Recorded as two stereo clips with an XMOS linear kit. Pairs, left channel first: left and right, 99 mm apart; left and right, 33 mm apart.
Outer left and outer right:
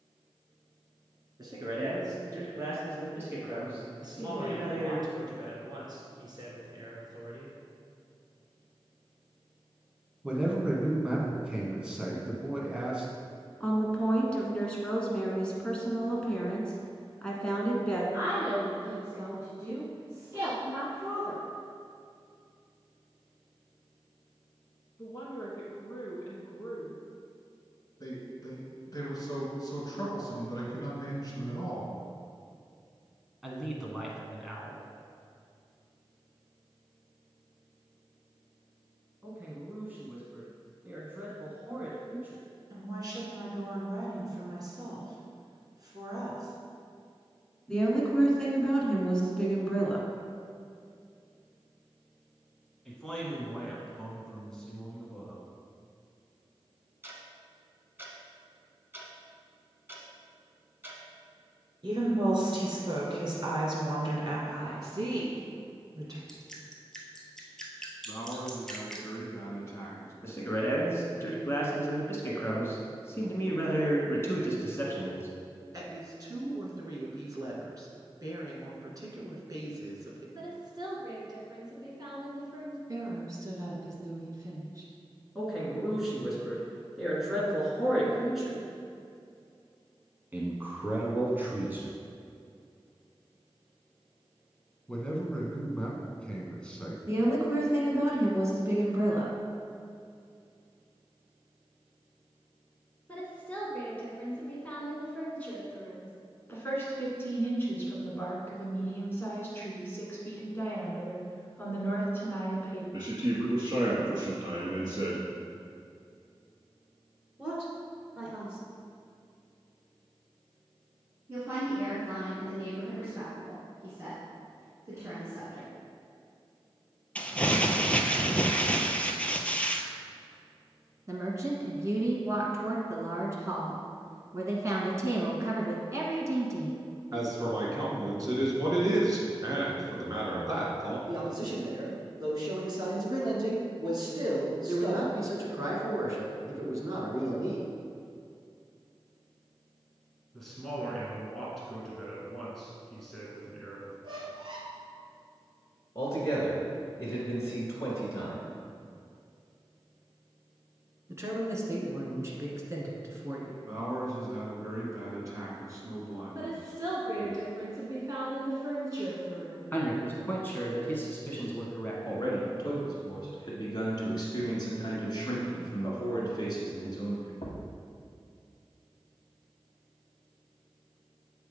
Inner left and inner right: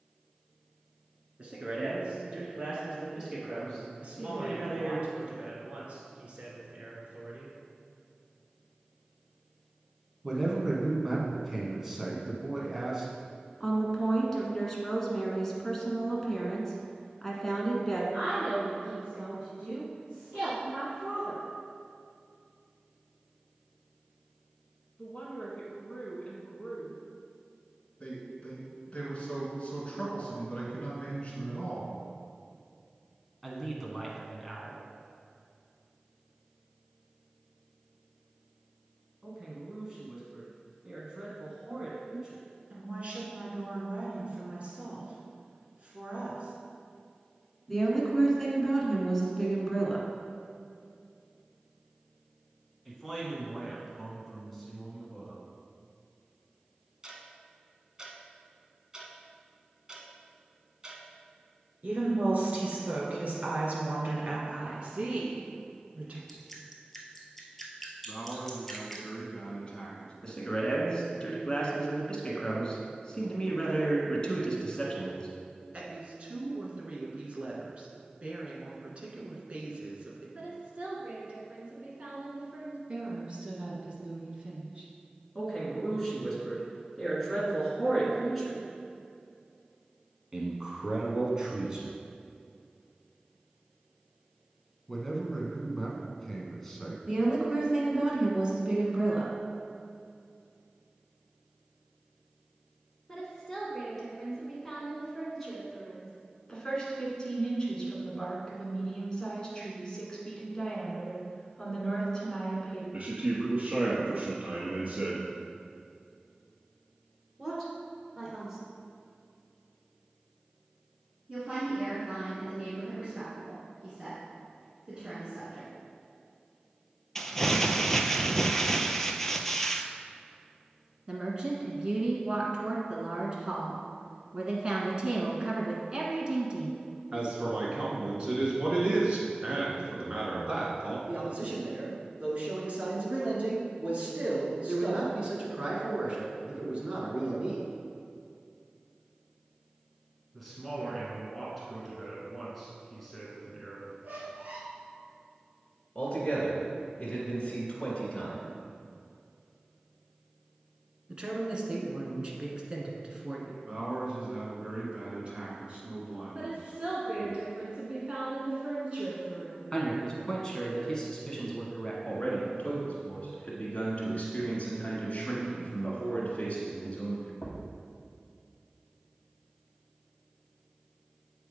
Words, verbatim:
The cigarette ends, the dirty glasses and the biscuit crumbs The seem smaller made out of employee won't air. put you out at once, he said with an air of authority. Whenever a new member came in sight, the boy asked, On the point of Nurse Rosemary's personal appearance, I found it better. I know what he's going to do. Scalp my father. The wonder of it grew and grew. They they they were so so troublesome that I could not manage them at all. I lead the life of an owl. Oh, Kangaroo, she whispered, they are dreadful, horrid creatures. And why shut my door and wagon for myself? For us? The only queer thing about him was his big umbrella. A flaming lamp hung from the ceiling above. Even whilst he spoke, his eyes wandered out. I see. Returned. The hour of the cafeteria gun tacked. The cigarette ends, the dirty glasses and the biscuit crumbs seem to me rather gratuitous deceptions. At least two or three of these letters, bearing on particular phases of the But it's still great difference if we found in the first. Error stood up as though he'd finished. Oh, Kangaroo, she whispered, they are dreadful, horrid creatures. Incredible treason. Whenever a new member came in sight, The only queer thing about him was his big umbrella. But it's still great difference if we found in the furniture of the rooms. The first fifteen inches from the bark of a medium-sized tree six feet in diameter on the North Tenaya pavement. Mister Teabert was silent for some time and then said, What? I asked. You'll find the air fine and the neighborhood respectable, he said, to turn the subject. The merchant and Beauty walked toward the large hall, where they found a table covered with every dainty. As for my countenance, it is what it is, and, for the matter of that, Tom... The opposition leader, though showing signs of relenting, was still There stubborn. Would not be such a cry for worship if it was not a real need. The smaller animal ought to go to bed at once, he said with an air of... Altogether, it had been seen twenty times. The traveling estate room should be extended to forty. Ours has had a very bad attack of snow blindness. But it's still great difference if we found in the furniture of the room. Heinrich was quite sure that his suspicions were correct. Already, Teufelsbord had begun to experience a kind of shrinking from the horrid faces in his own...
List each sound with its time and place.
1.4 s a man speaking: 45° right (ahead or behind), 2.0 m; by 5.0 s 15° right (ahead or behind), 5.5 m
4.0 s a man speaking: 45° right (ahead or behind), 1.8 m
10.2 s a man speaking: 10° right (ahead or behind), 1.3 m
13.6 s a woman speaking: 10° left (ahead or behind), 1.4 m
18.1 s a woman speaking: 20° right (ahead or behind), 2.5 m
25.0 s a woman speaking: 25° left (ahead or behind), 1.1 m
28.0 s a man speaking: 40° left (ahead or behind), 1.9 m
33.4 s a man speaking: 5° right (ahead or behind), 1.2 m
39.2 s a man speaking: 20° right (ahead or behind), 1.3 m
42.7 s a woman speaking: 40° right (ahead or behind), 1.9 m
47.7 s a woman speaking: 10° left (ahead or behind), 1.4 m
52.9 s a man speaking: 5° left (ahead or behind), 1.5 m
57.0 s ticking: 25° right (ahead or behind), 1.0 m
61.8 s a woman speaking: 50° right (ahead or behind), 2 m
64.5 s a woman speaking: 40° right (ahead or behind), 1.5 m
66.3 s dripping: 5° left (ahead or behind), 1.0 m
68.0 s a man speaking: 30° left (ahead or behind), 1.2 m
70.2 s a man speaking: 25° left (ahead or behind), 1.3 m
75.7 s a woman speaking: 40° right (ahead or behind), 1.5 m
80.3 s a woman speaking: 45° right (ahead or behind), 2.0 m
82.9 s a woman speaking: 35° right (ahead or behind), 1.9 m
85.3 s a man speaking: centre (ahead or behind), 2 m
90.3 s a man speaking: 20° right (ahead or behind), 1.1 m
94.9 s a man speaking: 10° left (ahead or behind), 1.1 m
97.0 s a woman speaking: 30° right (ahead or behind), 1.5 m
103.1 s a woman speaking: 15° left (ahead or behind), 1.8 m
106.5 s a woman speaking: 20° left (ahead or behind), 1.9 m
112.9 s a man speaking: 35° right (ahead or behind), 1.6 m
117.4 s a woman speaking: 15° right (ahead or behind), 1.7 m
121.3 s a woman speaking: 30° right (ahead or behind), 2 m
127.2 s crumpling: 15° left (ahead or behind), 0.5 m
131.1 s a woman speaking: 30° right (ahead or behind), 1.4 m
137.1 s a man speaking: 40° right (ahead or behind), 1.6 m
141.1 s a man speaking: 45° right (ahead or behind), 2 m
144.7 s a man speaking: 35° right (ahead or behind), 1.5 m
150.3 s a man speaking: 5° left (ahead or behind), 1.4 m
154.0 s a squeak: 60° right (ahead or behind), 1.1 m
155.9 s a man speaking: 30° left (ahead or behind), 1.6 m
161.1 s a man speaking: 30° right (ahead or behind), 1.3 m
163.6 s a man speaking: 35° right (ahead or behind), 1.9 m
166.3 s a woman speaking: 35° right (ahead or behind), 1.4 m
169.7 s a man speaking: 20° left (ahead or behind), 1.1 m
172.1 s a man speaking: 45° left (ahead or behind), 1.4 m
177.4 s a thud: 65° left (ahead or behind), 1.2 m